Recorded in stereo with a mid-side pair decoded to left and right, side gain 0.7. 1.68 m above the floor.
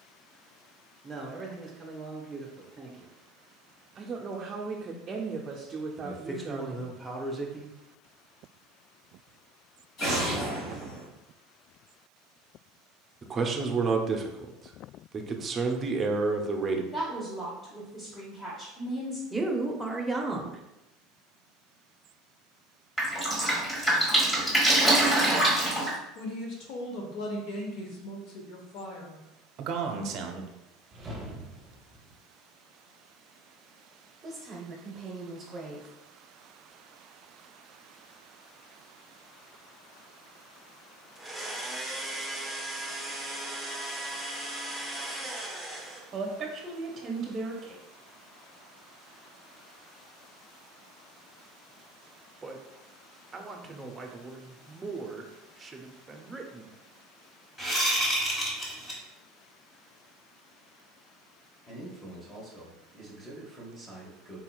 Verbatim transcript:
No, everything is coming along beautifully. Thank you. I don't know how we could any of us do without you. Fix me one of them powders, Icky? The questions were not difficult. They concerned the error of the rating. That was locked with the screen catch. Means you are young. When he is told of bloody Yankee smokes at your fire. A gong sounded. This time her companion was grave. I'll effectually attend to their case. But I want to know why the word more should have been written. An influence also is exerted from the side of good.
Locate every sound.
1.0 s a man speaking: 15° right, 0.9 m
4.0 s a woman speaking: 30° right, 0.5 m
6.0 s a man speaking: straight ahead, 0.9 m
10.0 s an explosion: 60° left, 2.0 m
13.2 s a man speaking: 25° right, 0.6 m
16.9 s a woman speaking: 15° left, 1.5 m
19.3 s a woman speaking: straight ahead, 0.8 m
23.0 s dripping: 20° left, 1.6 m
26.1 s a woman speaking: 60° left, 1.1 m
29.6 s a man speaking: 55° right, 0.6 m
30.9 s a whoosh: 20° right, 1.8 m
34.2 s a woman speaking: 30° right, 0.9 m
41.1 s a blender: 5° left, 0.8 m
46.1 s a woman speaking: 25° right, 0.9 m
52.4 s a man speaking: 15° right, 0.6 m
57.6 s a whoosh: 20° left, 1.5 m
61.7 s a man speaking: 15° left, 1.1 m